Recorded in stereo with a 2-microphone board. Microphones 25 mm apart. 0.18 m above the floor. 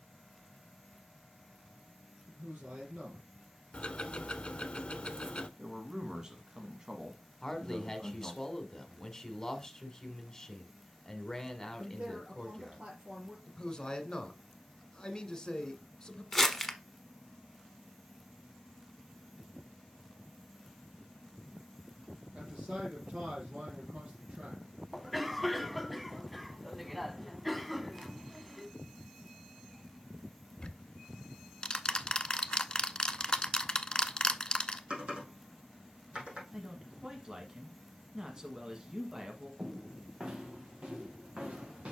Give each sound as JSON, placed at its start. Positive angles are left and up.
{"t": 2.3, "sound": "a man speaking", "side_deg": -70, "distance_m": 4.5}
{"t": 3.7, "sound": "ticking", "side_deg": 50, "distance_m": 0.7}
{"t": 5.6, "sound": "a man speaking", "side_deg": -30, "distance_m": 1.1}
{"t": 7.4, "sound": "a man speaking", "side_deg": 25, "distance_m": 1.3}
{"t": 11.8, "sound": "a woman speaking", "side_deg": -50, "distance_m": 4.0}
{"t": 13.5, "sound": "a man speaking", "side_deg": 35, "distance_m": 1.5}
{"t": 16.3, "sound": "crumpling", "side_deg": 10, "distance_m": 1.0}
{"t": 22.3, "sound": "a man speaking", "side_deg": -70, "distance_m": 4.5}
{"t": 24.9, "sound": "a cough", "side_deg": 0, "distance_m": 1.1}
{"t": 30.6, "sound": "ticking", "side_deg": 35, "distance_m": 0.6}
{"t": 34.9, "sound": "typing on a keyboard", "side_deg": -50, "distance_m": 3.5}
{"t": 36.5, "sound": "a man speaking", "side_deg": -25, "distance_m": 1.2}
{"t": 39.6, "sound": "footsteps", "side_deg": -35, "distance_m": 2.5}